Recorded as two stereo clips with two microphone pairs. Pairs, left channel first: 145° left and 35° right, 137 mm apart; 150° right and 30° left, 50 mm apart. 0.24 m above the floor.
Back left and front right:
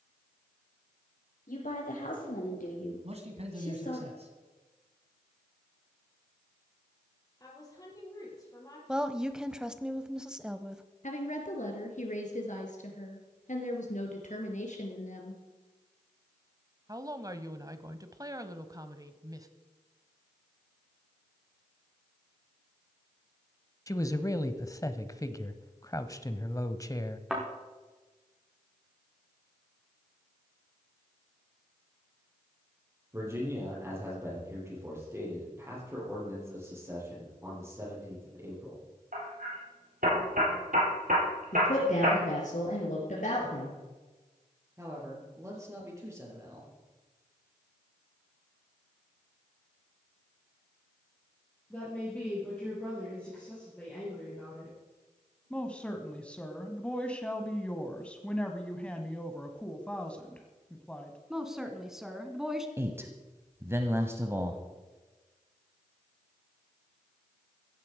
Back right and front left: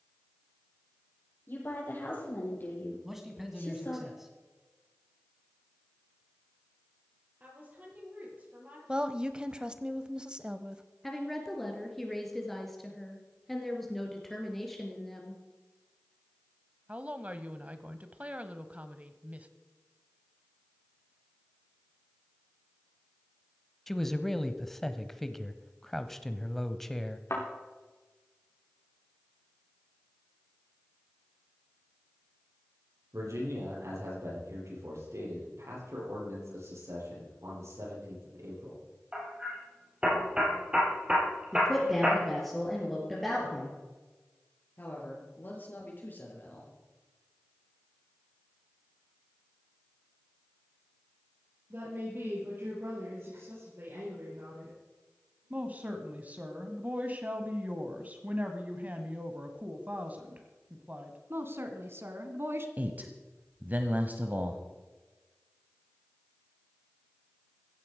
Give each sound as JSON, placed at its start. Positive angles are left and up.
{"t": 1.5, "sound": "a woman speaking", "azimuth_deg": 160, "distance_m": 6.5}
{"t": 3.0, "sound": "a man speaking", "azimuth_deg": -55, "distance_m": 1.9}
{"t": 7.4, "sound": "a woman speaking", "azimuth_deg": 85, "distance_m": 6.5}
{"t": 8.9, "sound": "a woman speaking", "azimuth_deg": 50, "distance_m": 0.9}
{"t": 11.0, "sound": "a woman speaking", "azimuth_deg": 125, "distance_m": 3.5}
{"t": 16.9, "sound": "a woman speaking", "azimuth_deg": 5, "distance_m": 1.1}
{"t": 23.9, "sound": "a man speaking", "azimuth_deg": 135, "distance_m": 1.0}
{"t": 27.3, "sound": "a thud", "azimuth_deg": -120, "distance_m": 5.0}
{"t": 33.1, "sound": "a man speaking", "azimuth_deg": 40, "distance_m": 7.5}
{"t": 39.1, "sound": "hammering", "azimuth_deg": -45, "distance_m": 5.5}
{"t": 41.5, "sound": "a woman speaking", "azimuth_deg": 120, "distance_m": 4.5}
{"t": 44.8, "sound": "a man speaking", "azimuth_deg": -100, "distance_m": 6.0}
{"t": 51.7, "sound": "a woman speaking", "azimuth_deg": 65, "distance_m": 7.0}
{"t": 55.5, "sound": "a woman speaking", "azimuth_deg": 70, "distance_m": 1.4}
{"t": 61.3, "sound": "a woman speaking", "azimuth_deg": 55, "distance_m": 1.8}
{"t": 62.8, "sound": "a man speaking", "azimuth_deg": 25, "distance_m": 1.2}